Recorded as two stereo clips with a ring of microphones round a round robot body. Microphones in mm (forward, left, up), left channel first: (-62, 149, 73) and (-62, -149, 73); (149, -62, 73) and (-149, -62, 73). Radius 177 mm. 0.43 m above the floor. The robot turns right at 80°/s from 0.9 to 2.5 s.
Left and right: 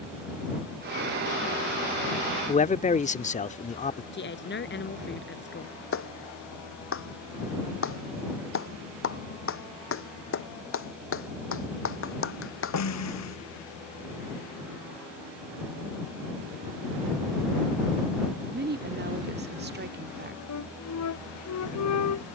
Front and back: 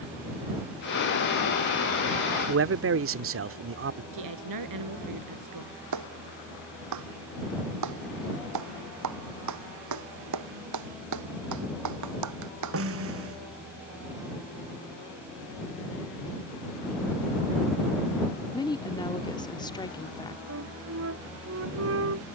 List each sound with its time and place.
2.5 s a man speaking: 150° left
4.1 s a woman speaking: 145° left
5.9 s a clap: 140° left
12.7 s a snare drum: 125° left
18.5 s a woman speaking: 65° right
20.5 s a flute: 125° left